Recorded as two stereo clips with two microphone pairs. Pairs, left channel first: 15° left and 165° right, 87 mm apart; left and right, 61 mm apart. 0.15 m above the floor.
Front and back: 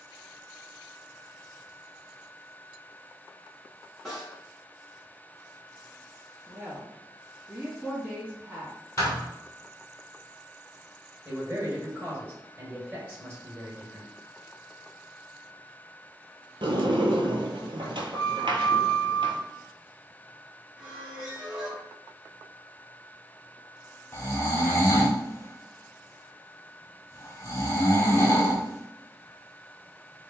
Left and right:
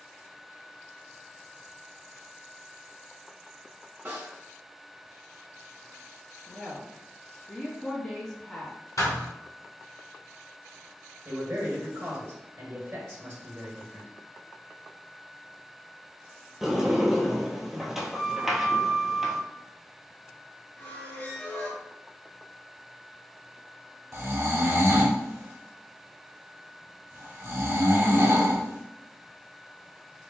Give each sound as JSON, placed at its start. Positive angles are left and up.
{"t": 4.0, "sound": "a snare drum", "azimuth_deg": -75, "distance_m": 1.9}
{"t": 6.5, "sound": "a woman speaking", "azimuth_deg": 165, "distance_m": 1.7}
{"t": 9.0, "sound": "a thud", "azimuth_deg": 65, "distance_m": 1.3}
{"t": 11.2, "sound": "a man speaking", "azimuth_deg": -105, "distance_m": 1.9}
{"t": 16.6, "sound": "a sliding door", "azimuth_deg": -175, "distance_m": 0.5}
{"t": 20.8, "sound": "a squeak", "azimuth_deg": 120, "distance_m": 1.4}
{"t": 24.1, "sound": "snoring", "azimuth_deg": -40, "distance_m": 0.8}